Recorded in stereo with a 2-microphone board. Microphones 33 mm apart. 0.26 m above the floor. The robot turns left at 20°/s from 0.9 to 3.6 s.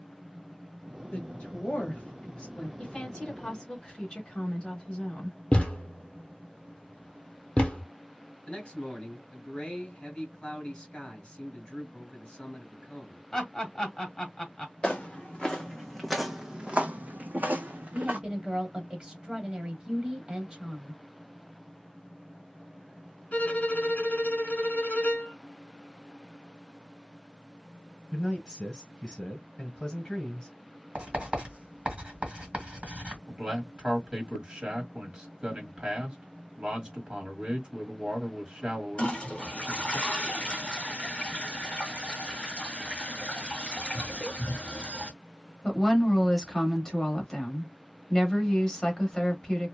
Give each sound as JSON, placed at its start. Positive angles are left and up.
{"t": 1.1, "sound": "a woman speaking", "side_deg": 30, "distance_m": 1.2}
{"t": 2.8, "sound": "a woman speaking", "side_deg": 25, "distance_m": 0.9}
{"t": 5.5, "sound": "a thud", "side_deg": 40, "distance_m": 0.7}
{"t": 8.5, "sound": "a man speaking", "side_deg": 30, "distance_m": 1.5}
{"t": 13.3, "sound": "laughter", "side_deg": 15, "distance_m": 1.2}
{"t": 14.8, "sound": "footsteps", "side_deg": 30, "distance_m": 1.1}
{"t": 17.9, "sound": "a woman speaking", "side_deg": -30, "distance_m": 1.0}
{"t": 23.3, "sound": "a violin", "side_deg": 55, "distance_m": 0.6}
{"t": 28.1, "sound": "a man speaking", "side_deg": 25, "distance_m": 1.3}
{"t": 30.9, "sound": "writing", "side_deg": -40, "distance_m": 1.5}
{"t": 33.3, "sound": "a man speaking", "side_deg": -30, "distance_m": 1.5}
{"t": 39.0, "sound": "a toilet flushing", "side_deg": 35, "distance_m": 1.2}
{"t": 45.6, "sound": "a woman speaking", "side_deg": 20, "distance_m": 0.9}